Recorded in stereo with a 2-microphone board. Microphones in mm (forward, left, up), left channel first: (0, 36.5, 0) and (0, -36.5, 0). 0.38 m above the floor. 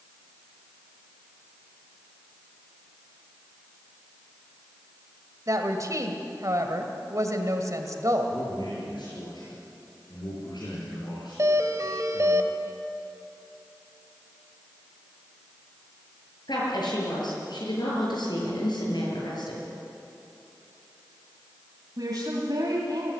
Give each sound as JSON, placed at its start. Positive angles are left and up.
{"t": 5.5, "sound": "a woman speaking", "side_deg": -50, "distance_m": 1.9}
{"t": 8.3, "sound": "a man speaking", "side_deg": 80, "distance_m": 7.5}
{"t": 11.4, "sound": "a doorbell", "side_deg": -50, "distance_m": 1.9}
{"t": 16.5, "sound": "a woman speaking", "side_deg": 80, "distance_m": 8.0}
{"t": 22.0, "sound": "a woman speaking", "side_deg": -65, "distance_m": 2.5}